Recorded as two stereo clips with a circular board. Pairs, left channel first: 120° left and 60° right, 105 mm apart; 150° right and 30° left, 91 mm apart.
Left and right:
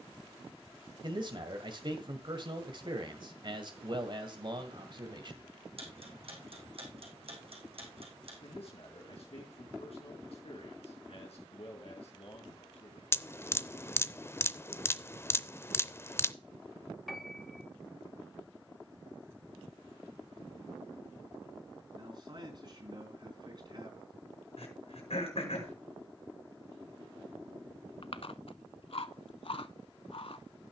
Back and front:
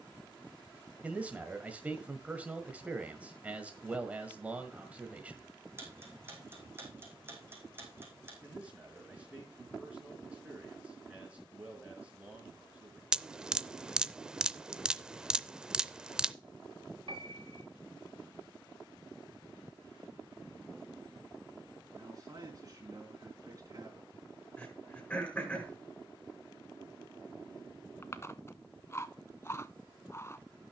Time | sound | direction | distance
1.0 | a man speaking | 40° right | 1.7 m
5.8 | ticking | 35° right | 3 m
8.4 | a man speaking | 105° left | 5 m
13.1 | dripping | 100° left | 0.6 m
17.1 | a piano | 30° left | 1.4 m
21.9 | a man speaking | 20° right | 3.5 m
24.6 | throat clearing | 135° left | 5 m
28.0 | chewing | 150° left | 0.6 m